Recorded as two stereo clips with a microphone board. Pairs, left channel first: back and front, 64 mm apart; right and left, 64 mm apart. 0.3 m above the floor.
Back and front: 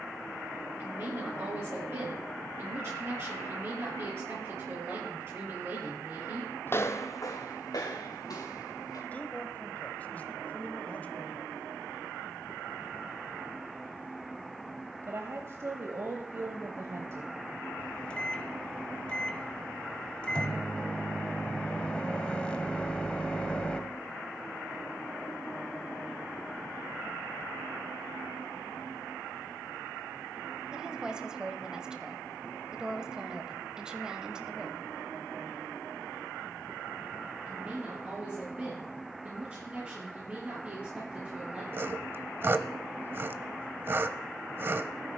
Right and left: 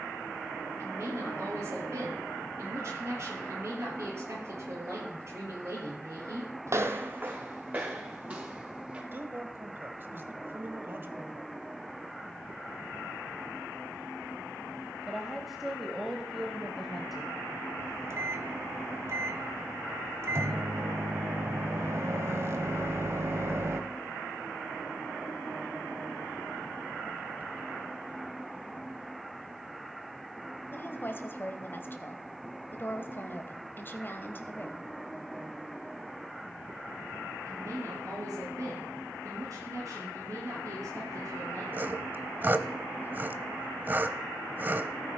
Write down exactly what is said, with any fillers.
You may not always have been, in which connection he may not be expected to enlighten the dreaming lady, may he? Still more complex is the criminological method. But I had still the old feeling of the hunted. Lydia's voice was heard in the vestibule. The door was thrown open, and she ran into the room. You may not always have been, in which connection you may not be expected to enlighten.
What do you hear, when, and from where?
0.8 s a woman speaking: 45° left, 7.5 m
6.7 s footsteps: 125° left, 0.7 m; by 9.0 s 160° left, 4 m
9.1 s a man speaking: 125° left, 1.2 m
15.1 s a woman speaking: straight ahead, 1.2 m
17.8 s a microwave: 110° left, 1.1 m
30.7 s a woman speaking: 70° right, 1.2 m
37.5 s a woman speaking: 55° left, 7 m
41.7 s sawing: 40° left, 0.6 m